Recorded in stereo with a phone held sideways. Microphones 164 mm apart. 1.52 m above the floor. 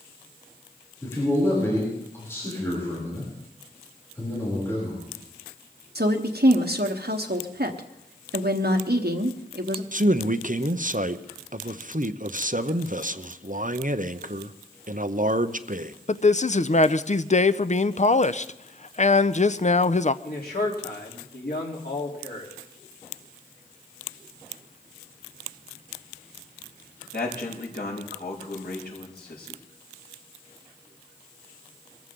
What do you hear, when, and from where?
1.0 s a man speaking: 15° left (ahead or behind), 6.5 m
6.0 s a woman speaking: 80° right, 1.0 m
9.9 s a man speaking: 55° right (ahead or behind), 0.7 m
16.1 s a man speaking: 45° left (ahead or behind), 0.5 m
20.2 s a man speaking: 70° left (ahead or behind), 3.5 m
27.1 s a man speaking: 80° left, 6.5 m